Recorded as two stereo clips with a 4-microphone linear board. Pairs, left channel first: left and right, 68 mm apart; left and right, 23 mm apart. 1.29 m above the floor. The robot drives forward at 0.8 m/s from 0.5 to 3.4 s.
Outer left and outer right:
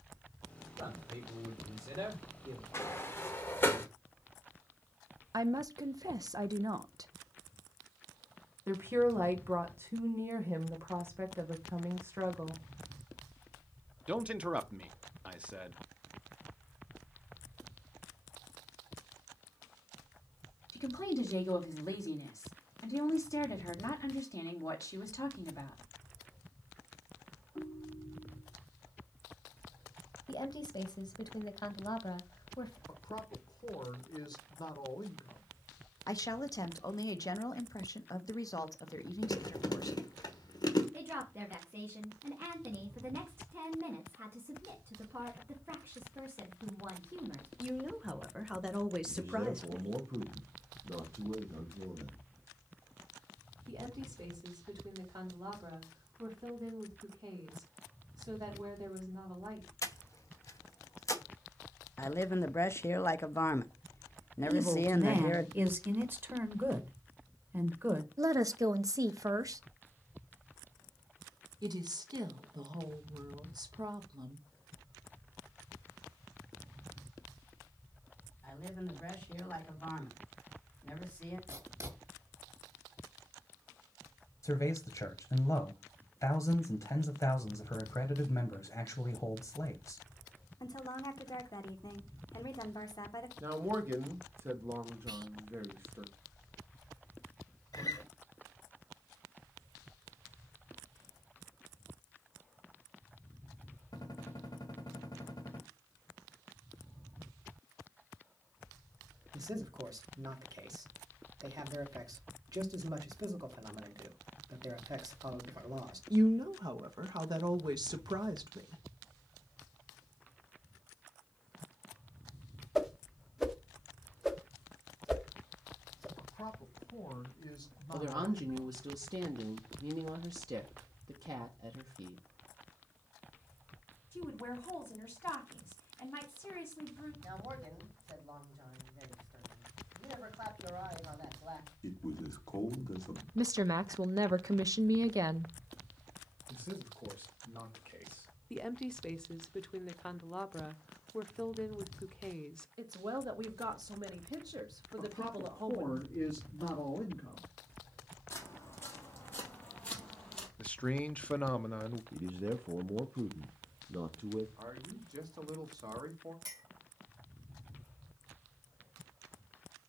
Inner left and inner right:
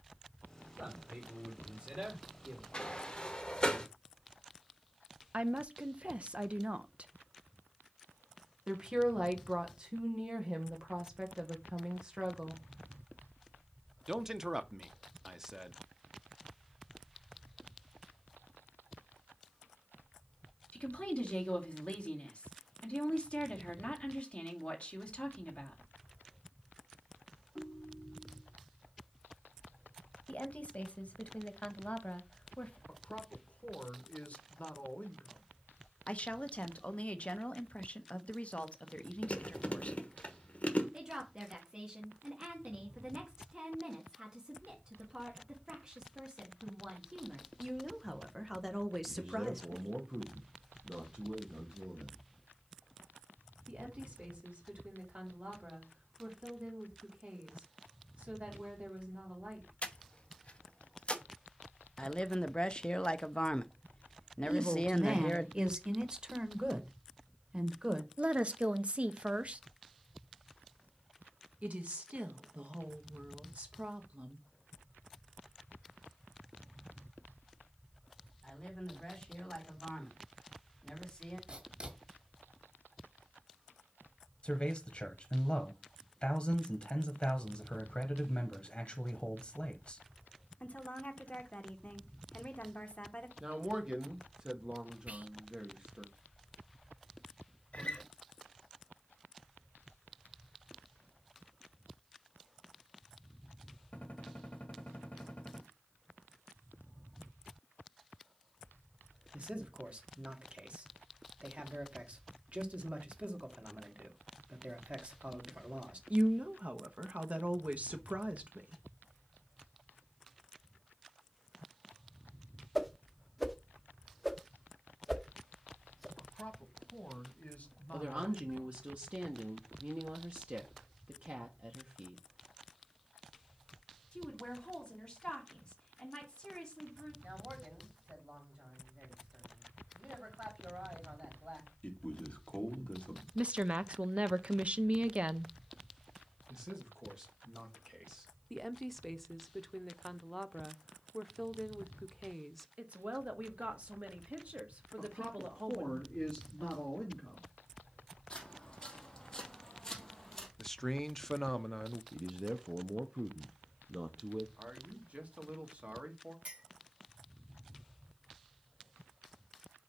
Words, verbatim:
Some people would consider guilty. I must confess I do not. Their pure light brought too near him the prospect of a coming struggle. Don't interrupt me, I said. She complained to Jago of his laziness, and he only stared at her, not understanding what she was talking about. The empty spaces between the candelabra were... A crop of corn is not all income. I shall attempt only a general impression of the results of their evening's intercourse. They dropped their vexation, and Anthony, for the next ten minutes, had to submit to the part of the fractious person whom one humored. You know, however, how that always surprised me. More prudent, not to wait until then. The empty spaces between the candelabra were filled in with bouquets, so that where there was not a light. I live in the brush here like a varmint. Never Evil see and hear it. Is in its turn good, and good. Let us go and see first. It is still the whole world's problem. I live in the brush here like a varmint. Never see it. Surveys the church, and lo, thousands and tens of thousands of her accredited members actually hold slaves. Until long after dark that evening, Henry Dunbar sat by the... Now Morgan, said Long John very sternly. This is, of course, not the case. They have their effects just as much as physical phenomena do, but their effects follow different laws. You know, however, how that always surprised me. Mother Ingenue was still standing, leaning on her stick, the cat at her feet. She would wear holes in her stockings, and might seriously bruise... Now, Morgan, said Long John very sternly, you never clapped your eyes on that black... It was as cold as a... Mister Max will never commission me again. This is, of course, not the case. The empty spaces between the candelabra were filled in with bouquets. It's well that we've got so many pictures for a the people at home. Corn is not all income. A strange phenomenon. It is therefore more prudent not to wait. Are you just a little sorry for?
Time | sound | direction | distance
0.8 | a man speaking | 40° right (ahead or behind) | 3.5 m
2.7 | a sliding door | 40° left (ahead or behind) | 1.2 m
5.3 | a woman speaking | 60° right (ahead or behind) | 0.5 m
8.7 | a woman speaking | 35° right (ahead or behind) | 1.3 m
14.1 | a man speaking | 20° right (ahead or behind) | 0.5 m
20.7 | a woman speaking | 50° left (ahead or behind) | 2 m
27.6 | a ringtone | 35° left (ahead or behind) | 1.2 m
30.3 | a woman speaking | 80° left | 1.2 m
32.9 | a man speaking | 80° left | 1.3 m
36.1 | a woman speaking | 60° left (ahead or behind) | 0.8 m
39.2 | chewing | 75° left (ahead or behind) | 1.2 m
40.9 | a woman speaking | 35° right (ahead or behind) | 1.7 m
47.6 | a woman speaking | 10° right (ahead or behind) | 1.2 m
49.1 | a man speaking | 40° right (ahead or behind) | 1.7 m
53.7 | a woman speaking | 70° right (ahead or behind) | 3.5 m
59.8 | breathing | 50° left (ahead or behind) | 0.9 m
62.0 | a man speaking | 40° left (ahead or behind) | 0.5 m
64.5 | a woman speaking | 30° right (ahead or behind) | 1.1 m
68.2 | a woman speaking | 55° right (ahead or behind) | 0.6 m
71.6 | a woman speaking | 80° right | 1.5 m
78.4 | a man speaking | 20° left (ahead or behind) | 3.5 m
81.5 | writing | 50° right (ahead or behind) | 2 m
84.4 | a man speaking | 50° left (ahead or behind) | 0.9 m
90.6 | a woman speaking | 70° left (ahead or behind) | 1.4 m
93.4 | a man speaking | 35° right (ahead or behind) | 1.6 m
95.1 | whispering | 80° right | 0.6 m
97.7 | a guitar | 65° left (ahead or behind) | 2.5 m
103.9 | a gunshot | 80° left | 1.6 m
109.3 | a man speaking | 65° right (ahead or behind) | 1.6 m
116.1 | a woman speaking | 80° right | 1.0 m
122.8 | a whoosh | 5° right (ahead or behind) | 0.8 m
126.2 | a man speaking | 75° left (ahead or behind) | 2.0 m
127.9 | a woman speaking | 65° right (ahead or behind) | 1.1 m
134.1 | a woman speaking | 35° left (ahead or behind) | 3 m
137.2 | a man speaking | 65° right (ahead or behind) | 3.5 m
141.8 | a man speaking | 60° left (ahead or behind) | 1.7 m
143.3 | a woman speaking | 55° right (ahead or behind) | 0.5 m
146.5 | a man speaking | 30° right (ahead or behind) | 2 m
148.5 | a woman speaking | 10° left (ahead or behind) | 0.6 m
152.8 | a woman speaking | 70° right (ahead or behind) | 1.3 m
155.0 | a man speaking | 35° left (ahead or behind) | 2.5 m
158.3 | footsteps | 40° left (ahead or behind) | 2.5 m
160.6 | a man speaking | 20° left (ahead or behind) | 0.5 m
162.1 | a man speaking | 30° right (ahead or behind) | 0.6 m
164.6 | a man speaking | 70° right (ahead or behind) | 1.5 m
166.4 | a clink | 70° right (ahead or behind) | 2 m